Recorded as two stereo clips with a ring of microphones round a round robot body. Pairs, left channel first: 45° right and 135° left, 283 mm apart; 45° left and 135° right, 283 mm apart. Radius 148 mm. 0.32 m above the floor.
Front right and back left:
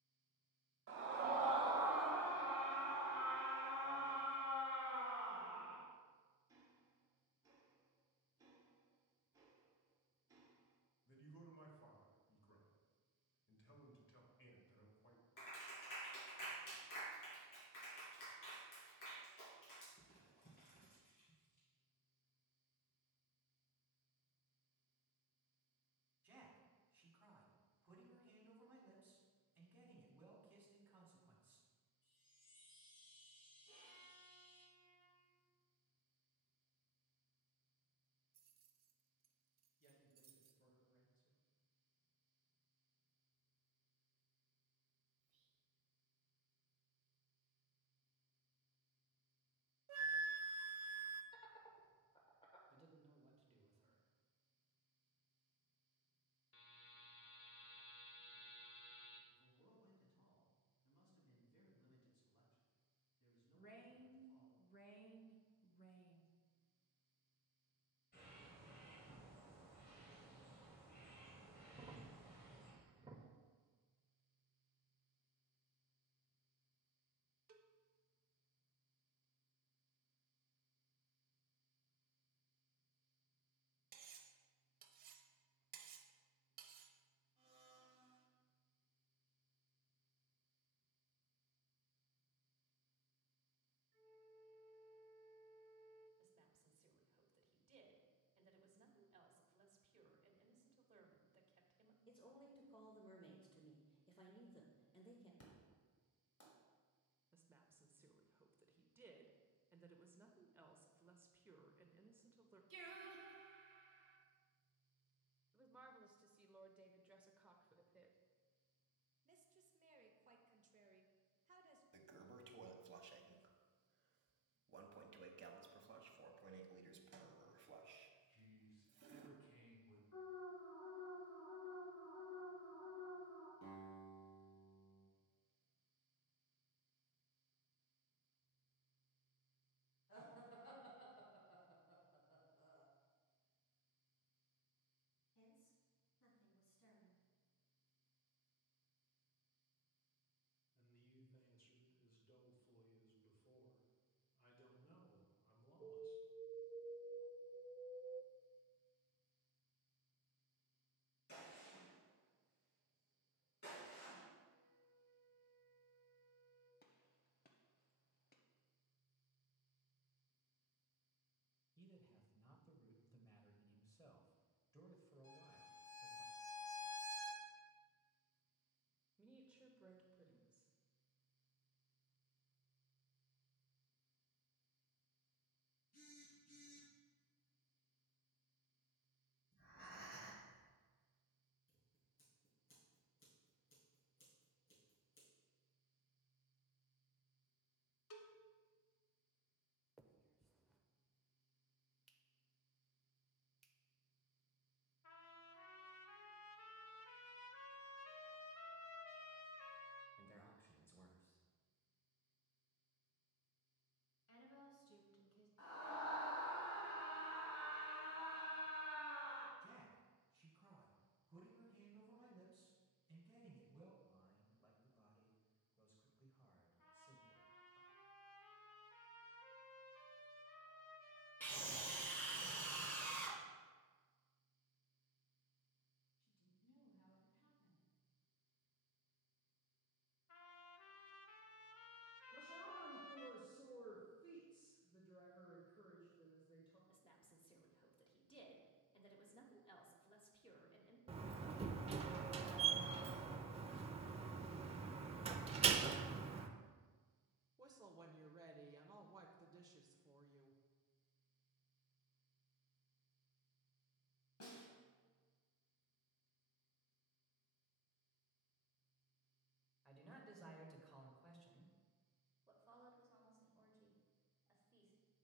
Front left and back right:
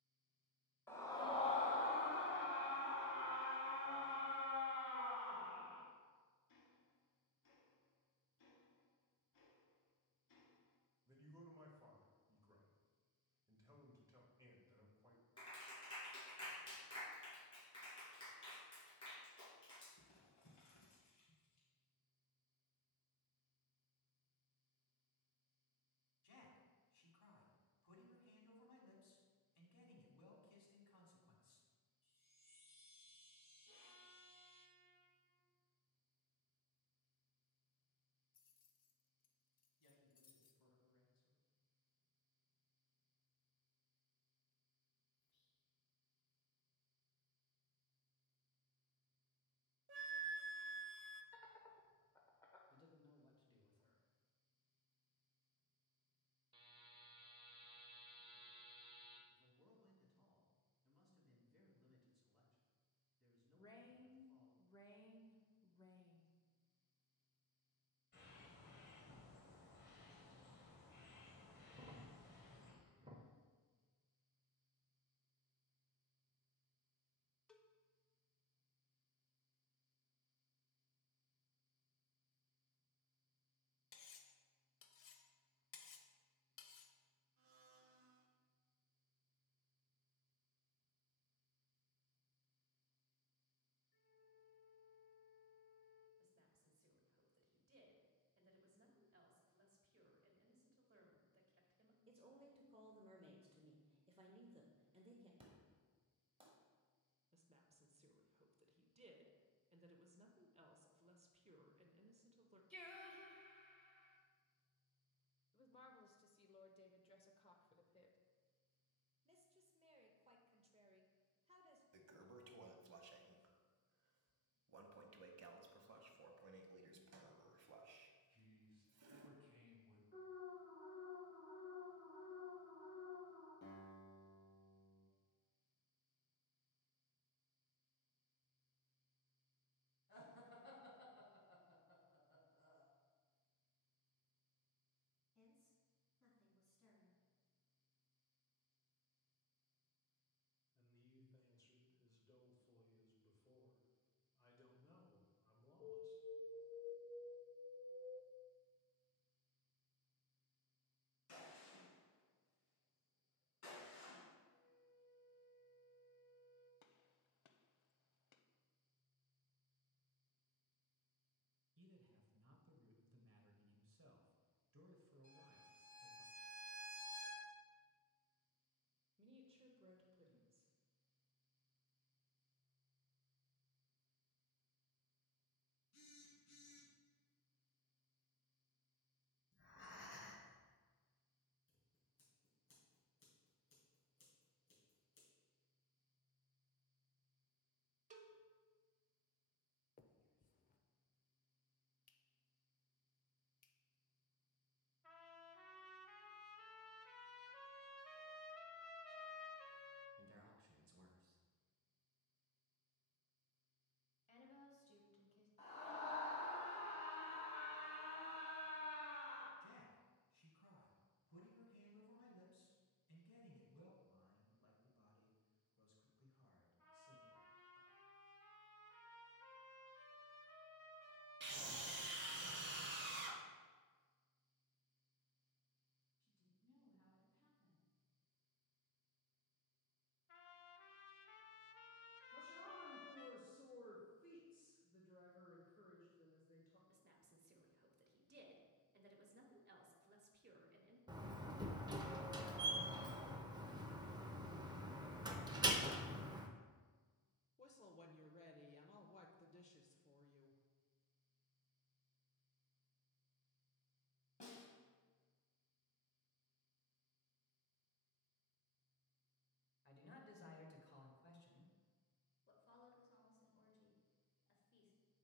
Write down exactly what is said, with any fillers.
Then you go to my father, he cried, and tell him to tell Aunt that I'm quite... Jack, she cried, putting her hand over my lips and getting it well kissed in consequence. Yet he did it for her ransom. I didn't know what to do with her. The whirlwind at all, there must have been very limited selection. There is no rain, rain, rain. Sincerely hope that he did, and that it was nothing else less pure and innocent allurement that kept him. It's only to call the mermaids to me, if I knew them, and they can't. As Max sincerely hoped that he did, and that it was nothing else less pure and innocent allurement. It was marvelous to see Lord David dress a cock for the pit. Mistress Mary, quite contrary. How does the Gerber toilet flushing? one point two eight gallons per flush, four point eight liters per flush. Jeez, never came with... Hence, nothing was stern. And the youth answered as dolefully as before. I don't know. I'm lost. He that hath not the root of the matter in himself dureth for a while. Miniature bread puddings. And their options worse. Annabelle stooped and kissed. Jack, she cried, putting her hand over my lips and getting it well. Mine, like her body, was quickly hard, simple. Push on, poor sore beats, the driver encouraged them as they talked. Snap sincerely hoped that he did, and that it was nothing else less pure and in- Whistle when you're ready, and I'll wipe the dishes for you. I do not desire to call in question. What followed was almost an orgy, a feast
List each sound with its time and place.
0.9 s a scream: 125° left, 1.5 m; by 5.8 s 10° right, 4 m
6.5 s ticking: 55° left, 1.7 m
11.1 s a man speaking: 60° right, 1.9 m
15.4 s a clap: 30° right, 3.5 m
20.0 s crumpling: 15° left, 3 m
26.2 s a man speaking: 50° left, 2.5 m
32.0 s a chime: 25° right, 3 m
33.7 s a violin: 5° right, 3 m
38.3 s keys jangling: 90° left, 0.9 m
39.8 s a man speaking: 15° left, 2.5 m
45.2 s whispering: 80° left, 1.9 m
49.9 s a flute: 175° left, 0.7 m
51.3 s laughter: 15° right, 1.0 m
52.7 s a man speaking: 100° left, 1.5 m
56.5 s a buzzer: 70° right, 1.1 m
59.3 s a man speaking: 45° right, 3 m
63.5 s a woman speaking: 20° right, 1.0 m
68.1 s a bird: straight ahead, 2 m
71.7 s a crack: 175° right, 1.0 m
77.5 s a cowbell: 130° left, 0.7 m
83.9 s cutlery clinking: 80° left, 0.9 m
87.4 s a blender: 160° right, 0.9 m
93.9 s a flute: 105° left, 0.9 m
96.2 s a woman speaking: 175° right, 1.5 m
102.1 s a woman speaking: 95° right, 0.9 m
105.4 s an explosion: 70° right, 1.5 m
107.3 s a woman speaking: 155° right, 0.9 m
112.7 s singing: 130° left, 1.6 m
115.5 s a woman speaking: 55° left, 0.9 m
119.2 s a woman speaking: 175° left, 0.9 m
121.9 s a toilet flushing: 175° right, 0.8 m
128.3 s a man speaking: 65° right, 2.5 m
130.1 s an alarm: 15° right, 3 m
133.6 s a guitar: 10° right, 2.5 m
140.1 s laughter: 10° right, 3.5 m
145.3 s a woman speaking: 45° right, 3.5 m
150.8 s a man speaking: 25° right, 1.7 m
155.8 s an alarm: 105° left, 1.7 m
161.3 s a gunshot: 10° left, 3.5 m
164.5 s a flute: 85° left, 1.1 m
166.8 s a gunshot: 15° left, 0.6 m
171.8 s a man speaking: 120° right, 1.4 m
175.2 s a violin: 15° right, 2 m
179.2 s a woman speaking: 145° right, 1.1 m
185.9 s a phone buzzing: 15° left, 2.5 m
189.5 s breathing: 5° left, 2.0 m
191.7 s scissors: straight ahead, 3.5 m
198.1 s a cowbell: 75° right, 0.9 m
200.0 s a finger snap: 45° left, 0.7 m
205.0 s a trumpet: 45° right, 0.9 m
210.2 s a man speaking: 125° right, 1.2 m
214.3 s a woman speaking: 15° right, 1.8 m
215.6 s a scream: 20° right, 2.5 m
219.6 s a man speaking: 60° left, 3.5 m
224.0 s a man speaking: 35° left, 1.7 m
226.8 s a trumpet: 35° right, 2.5 m
231.4 s a scream: 125° right, 1.3 m
236.2 s a woman speaking: 35° right, 3.5 m
240.3 s a trumpet: 5° right, 0.6 m
242.3 s a woman speaking: 15° left, 1.7 m
246.9 s a woman speaking: 105° right, 1.2 m
251.1 s a door slam: 170° left, 0.6 m
257.6 s a woman speaking: 75° left, 0.9 m
264.4 s a snare drum: 20° right, 2.5 m
269.9 s a man speaking: 45° left, 1.7 m
272.5 s a woman speaking: 60° left, 1.7 m